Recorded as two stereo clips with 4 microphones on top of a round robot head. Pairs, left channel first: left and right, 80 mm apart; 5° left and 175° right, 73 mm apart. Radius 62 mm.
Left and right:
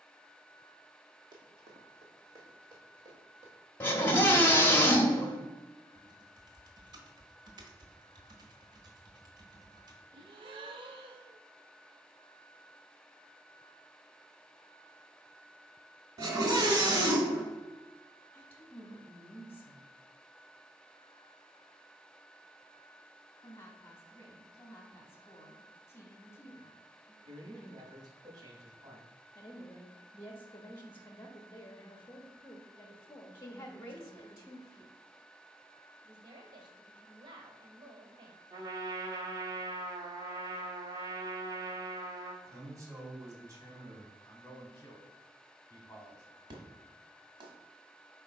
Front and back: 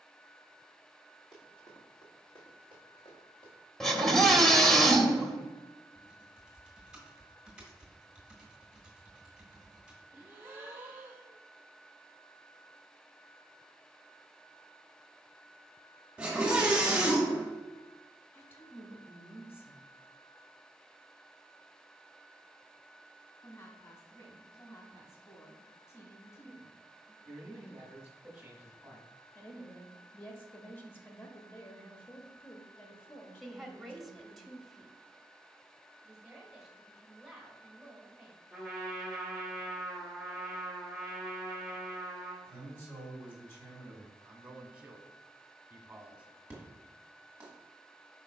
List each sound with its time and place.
1.3 s running footsteps: 60° right, 1.2 m; by 3.6 s 30° right, 2 m
3.8 s a scream: 80° left, 0.8 m
6.0 s typing on a keyboard: 100° right, 1.1 m
10.1 s a gasp: 110° right, 0.6 m
16.2 s a scream: 105° right, 1.6 m
18.3 s a woman speaking: 35° left, 1.5 m
23.4 s a woman speaking: 40° left, 1.1 m
27.2 s a man speaking: 100° right, 1.3 m
29.4 s a woman speaking: 40° left, 0.9 m
33.4 s a woman speaking: 85° left, 0.8 m
36.0 s a woman speaking: 90° right, 1.5 m
38.5 s a trumpet: 75° right, 1.4 m
42.4 s a man speaking: 55° right, 1.9 m
44.2 s a man speaking: 140° left, 1.3 m
46.5 s an explosion: 100° right, 1.2 m